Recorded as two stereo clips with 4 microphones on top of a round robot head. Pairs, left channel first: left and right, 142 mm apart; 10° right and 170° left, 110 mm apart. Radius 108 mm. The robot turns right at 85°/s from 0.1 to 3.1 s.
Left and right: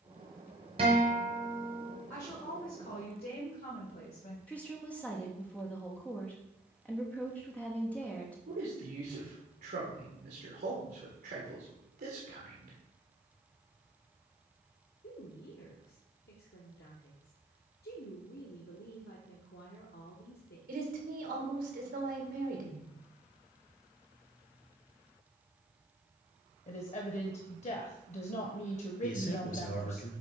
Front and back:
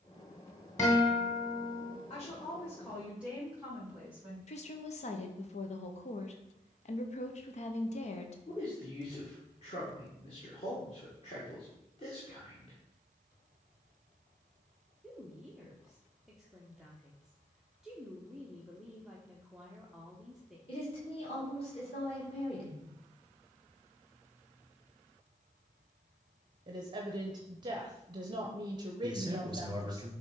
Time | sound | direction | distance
0.8 | a guitar | 70° right | 1.5 m
2.1 | a woman speaking | 5° left | 2.5 m
4.5 | a woman speaking | 5° left | 1.0 m
8.5 | a man speaking | 60° right | 1.8 m
15.0 | a woman speaking | 80° left | 1.2 m
20.7 | a woman speaking | 60° right | 2.5 m
26.7 | a woman speaking | 125° left | 0.9 m
29.0 | a man speaking | 115° left | 2.5 m